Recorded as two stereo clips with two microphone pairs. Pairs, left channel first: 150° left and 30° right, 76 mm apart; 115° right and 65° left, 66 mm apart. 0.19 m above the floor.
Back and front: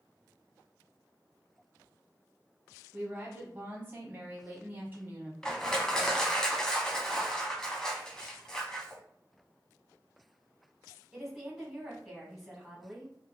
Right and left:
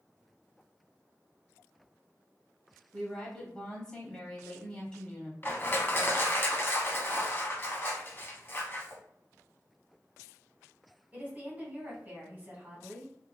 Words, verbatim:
We arrived at Vaughan Saint Mary late in the afternoon. It is the end of your affair, he said haughtily.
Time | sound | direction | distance
2.9 | a woman speaking | 55° right | 1.1 m
5.4 | crushing | 135° right | 0.5 m
11.1 | a woman speaking | 60° left | 1.2 m